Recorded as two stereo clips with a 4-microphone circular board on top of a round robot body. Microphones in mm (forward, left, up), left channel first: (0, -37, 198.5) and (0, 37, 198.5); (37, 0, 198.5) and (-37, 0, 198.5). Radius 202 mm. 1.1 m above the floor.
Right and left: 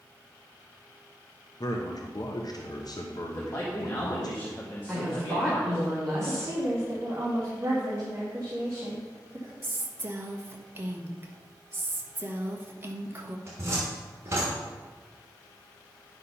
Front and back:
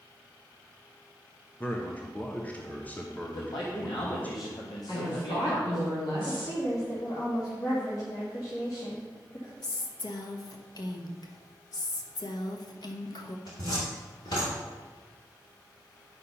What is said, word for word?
Very much obliged to her, said Bertie. The polite analogies have been so I have thought, more or less. The fingers that were almost reverent in their appreciation. Stealth ink. Stealth ink.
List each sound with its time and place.
1.6 s a man speaking: 70° right, 1.2 m
3.3 s a man speaking: 30° right, 1.6 m
4.9 s a woman speaking: 5° right, 4 m
6.2 s a woman speaking: 30° left, 3 m
9.6 s a woman speaking: 30° left, 1.3 m
13.5 s a cupboard door: 35° left, 1.0 m